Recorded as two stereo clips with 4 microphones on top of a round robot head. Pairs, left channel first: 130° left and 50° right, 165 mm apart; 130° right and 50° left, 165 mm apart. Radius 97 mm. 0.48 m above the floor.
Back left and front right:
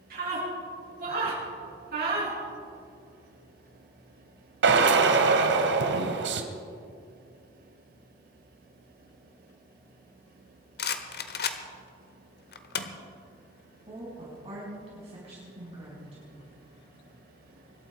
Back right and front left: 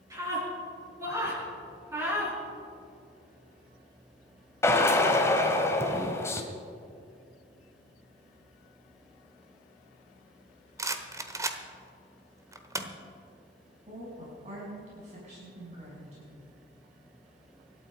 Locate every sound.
0.1 s a scream: 20° right, 8 m; by 2.4 s 25° right, 5.5 m
4.6 s a drill: 55° right, 1.5 m
10.8 s a rattle: 125° left, 1.1 m
13.9 s a woman speaking: 5° left, 5.5 m